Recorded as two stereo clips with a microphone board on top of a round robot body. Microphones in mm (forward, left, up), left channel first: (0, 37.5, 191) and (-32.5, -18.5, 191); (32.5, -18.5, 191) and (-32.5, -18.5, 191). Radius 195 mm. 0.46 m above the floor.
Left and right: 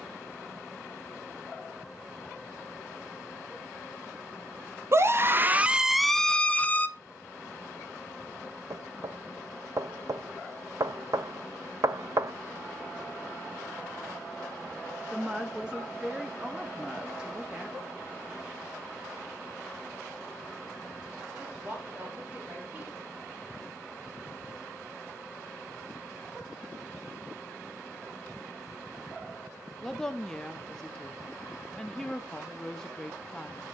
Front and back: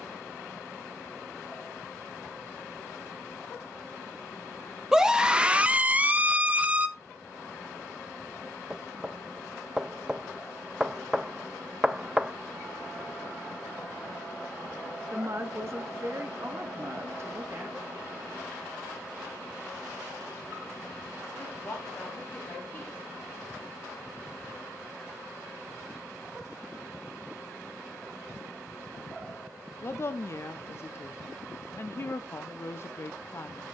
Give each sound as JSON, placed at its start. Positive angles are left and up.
{"t": 4.9, "sound": "a scream", "azimuth_deg": -105, "distance_m": 1.0}
{"t": 8.7, "sound": "knocking", "azimuth_deg": -105, "distance_m": 0.6}
{"t": 15.1, "sound": "a woman speaking", "azimuth_deg": 170, "distance_m": 1.1}
{"t": 21.3, "sound": "a woman speaking", "azimuth_deg": -65, "distance_m": 3.5}
{"t": 29.8, "sound": "a woman speaking", "azimuth_deg": -15, "distance_m": 1.0}